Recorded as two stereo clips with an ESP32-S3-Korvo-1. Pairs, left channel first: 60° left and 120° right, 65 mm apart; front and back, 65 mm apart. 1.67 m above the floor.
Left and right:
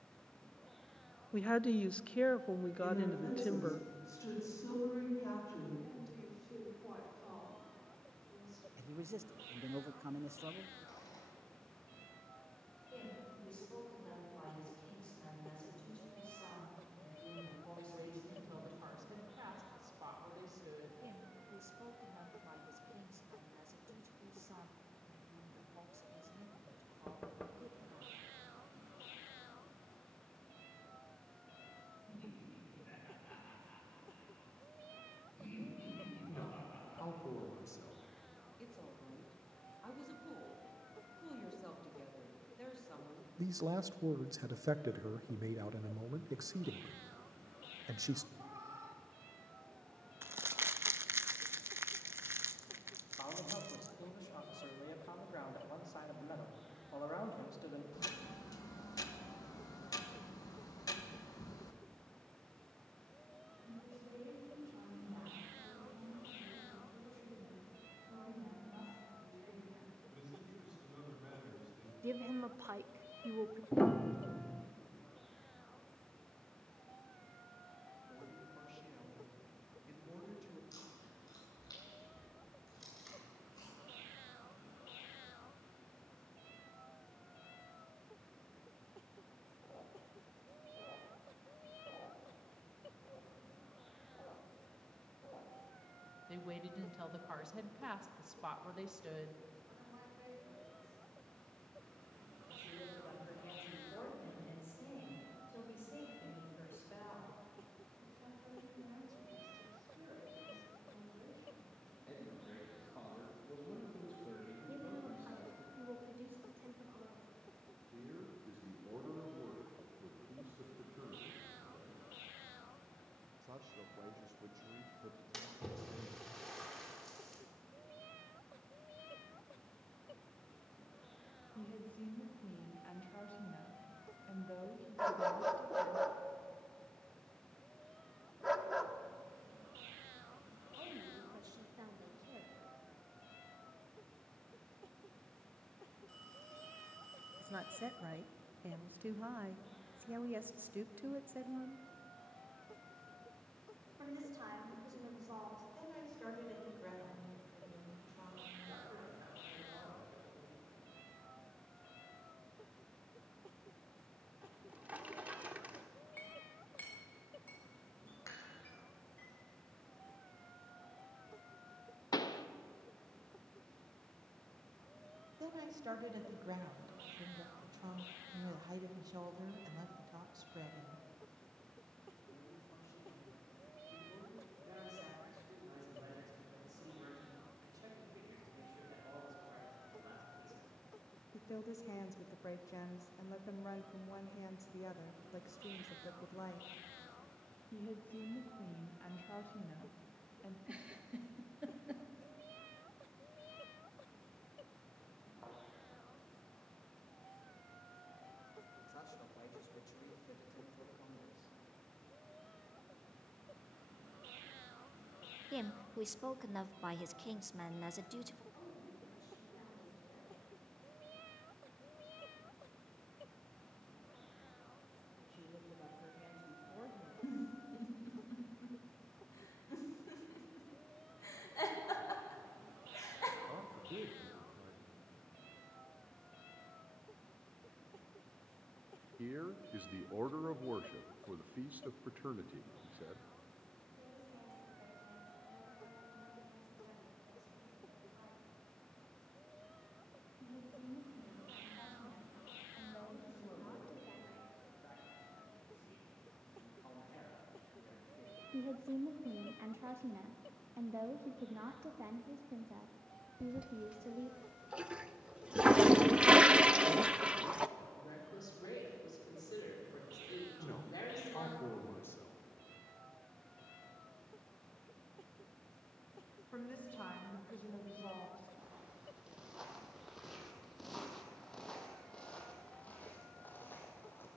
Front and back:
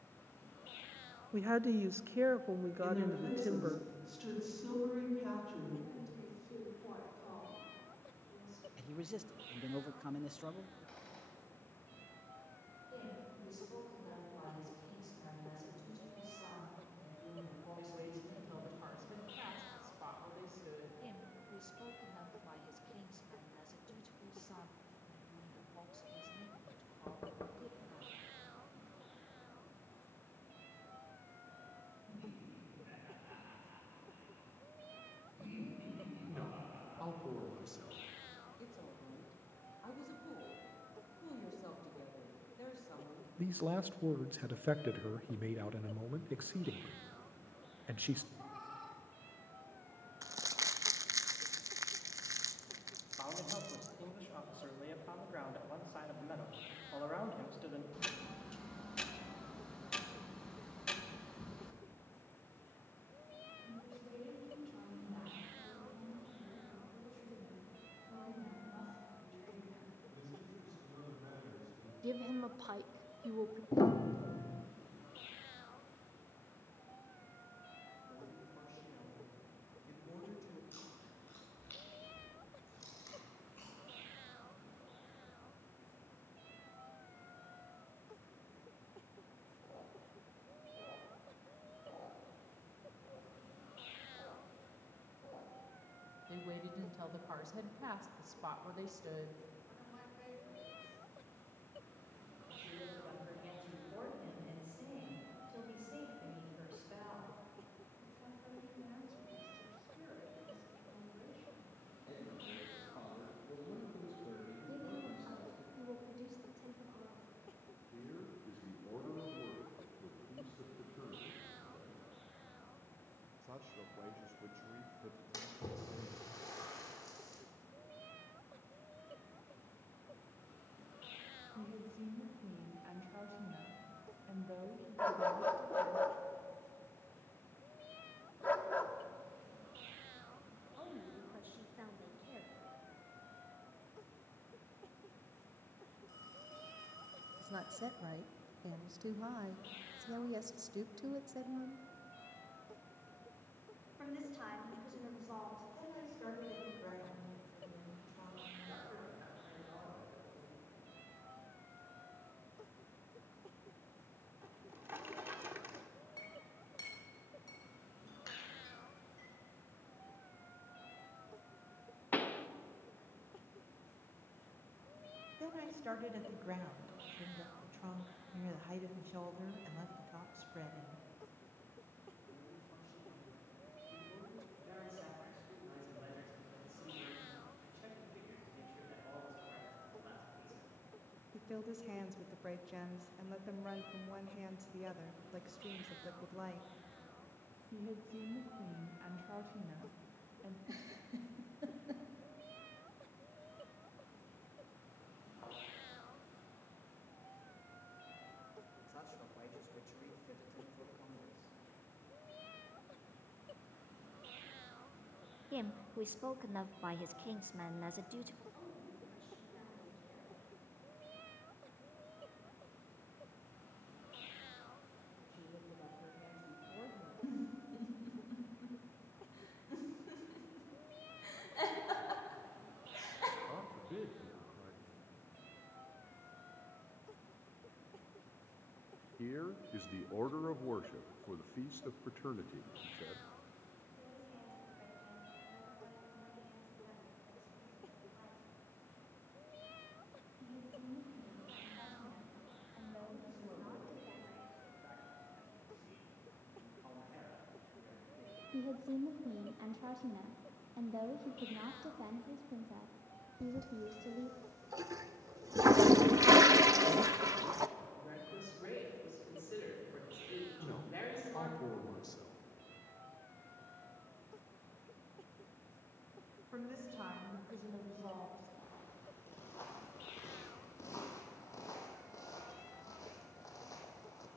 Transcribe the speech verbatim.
We had to use care when we got into the timber. Stood silvery captured. He stood quite tall. Yes. And he resisted and then overcome in the struggle. Him, he was spoken of by his kinsmen as a dutiful son, and being always raised in the apartment, that's the spot where they stood. Him, he was spoken of by his kinsmen as a dutiful son, and being the folks of his neighborhood to follow the good Lord. I'll pour myself. It's all right. I was a fool. Pull yourself together. There's someone. These last words had affected her, he made out in a moment, exceedingly. And she... Following a helpless English officer lay upon the ground at one side of the meadow, while around him stood an... Give him a pike, he will... In order to... They waited until the cars had passed the spot where they stood. She lifted up her hands before him and sang, till he sank beneath her spell. Any great father will learn from his clergy to devote themselves to... He will produce the tenth of honor. Here is the order of work for peace of fraternity, correct? Taxa wages which read for the tenth of He had seen the Queen and Troutina, and though he could not only because she found their character. It's not set right. Panel's too high. See how he has to stoop to it, said one. From this time, the prisoner resolved. Then I started at the Gremlin, said Lady Trump. Chapter on capturing all of it. Then I started at the ground, trimmed up the trunk near the height of the shoulder, and left the top spreading. Baron Sapphire scrutinized the ledgers before the city merchant and checked the figures to make sure that all was correct to the last peso. He filled his hands with the bright gems and let them run from one hand to the other like streams of liquid light. He had seen the Queen and Troutina, and... Such the wages which read for the tenfold Congress. Him who is spoken of by his kinsmen as a dutiful... Only because she found their character. She lifted up her hands before him. God forbid, people cried. Here is the order of worship for the Feast of Fraternity, he said. He had seen the Queen and Troutina, and though he could not defend his princess, he refused to leave her. Reckless Ray was considered for his age. No, very smart. I'll pour myself. From this time, the prisoner resolved.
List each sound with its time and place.
1.3 s a woman speaking: 135° left, 0.5 m
2.8 s a woman speaking: 95° left, 5 m
5.8 s a woman speaking: 30° right, 6 m
8.8 s a man speaking: 100° right, 0.5 m
10.9 s a gunshot: 75° left, 4 m
12.9 s a woman speaking: 15° right, 7.5 m
17.8 s a woman speaking: 135° right, 4.5 m
21.0 s a woman speaking: 75° right, 2 m
27.1 s knocking: 15° right, 1.2 m
32.1 s laughter: 125° left, 9 m
36.3 s a man speaking: 100° left, 2 m
38.6 s a woman speaking: 20° right, 2.5 m
43.4 s a man speaking: 120° right, 0.7 m
48.3 s a cat meowing: 90° right, 2.5 m
50.2 s crumpling: 160° right, 0.6 m
53.2 s a man speaking: 65° left, 2.5 m
57.9 s ticking: 75° left, 1.6 m
63.7 s a woman speaking: 80° right, 10 m
70.1 s a man speaking: 160° left, 6 m
72.0 s a woman speaking: 170° right, 0.8 m
73.7 s a piano: 15° right, 0.8 m
78.1 s a man speaking: 35° right, 3.5 m
80.7 s chewing: 60° left, 8 m
82.8 s tape being pulled: 25° right, 9 m
89.6 s a squeak: 10° left, 2.5 m
96.3 s a woman speaking: 160° left, 1.6 m
99.7 s a woman speaking: 90° right, 5.5 m
102.5 s a woman speaking: 115° left, 6.5 m
108.0 s a woman speaking: 100° right, 5.5 m
112.1 s a man speaking: 10° right, 3 m
114.7 s a woman speaking: 175° right, 3 m
117.9 s a man speaking: 65° right, 1.9 m
123.4 s a man speaking: 135° right, 0.9 m
125.3 s a splash: 25° right, 4.5 m
131.6 s a woman speaking: 130° left, 2 m
135.0 s a dog barking: 35° right, 1.3 m
140.8 s a woman speaking: 120° right, 2.5 m
146.1 s a phone ringing: 25° right, 6.5 m
147.4 s a woman speaking: straight behind, 0.8 m
154.0 s a woman speaking: 100° right, 4.5 m
155.8 s a woman speaking: 20° right, 8.5 m
158.7 s a man speaking: 135° right, 6 m
164.4 s a drawer: 165° right, 1.4 m
166.2 s a clink: straight ahead, 6 m
168.3 s dishes clattering: 25° left, 6 m
172.1 s a pop: 60° left, 0.9 m
175.4 s a woman speaking: 125° right, 1.8 m
182.3 s a man speaking: 25° left, 4 m
184.6 s a man speaking: 120° right, 5.5 m
191.3 s a woman speaking: 95° left, 0.8 m
197.7 s a woman speaking: 125° left, 1.1 m
200.7 s a giggle: 170° left, 1.9 m
205.4 s a thud: 40° right, 8.5 m
208.9 s a man speaking: 45° left, 2.5 m
215.5 s a woman speaking: 155° left, 0.6 m
218.5 s a woman speaking: 75° left, 7 m
225.2 s a woman speaking: 25° right, 2 m
227.2 s a giggle: 25° left, 2.5 m
233.5 s a man speaking: 110° right, 1.5 m
239.2 s a man speaking: 55° right, 0.7 m
243.8 s a woman speaking: 105° right, 8 m
250.4 s a woman speaking: 125° left, 3 m
253.2 s a man speaking: 110° left, 3 m
258.5 s a woman speaking: 170° right, 0.9 m
263.4 s a toilet flushing: 170° left, 0.7 m
267.8 s a woman speaking: 55° left, 6 m
270.6 s a man speaking: 10° left, 2.5 m
276.5 s a woman speaking: 130° left, 2.5 m
278.6 s footsteps: 55° right, 3 m; by 284.3 s 10° left, 3.5 m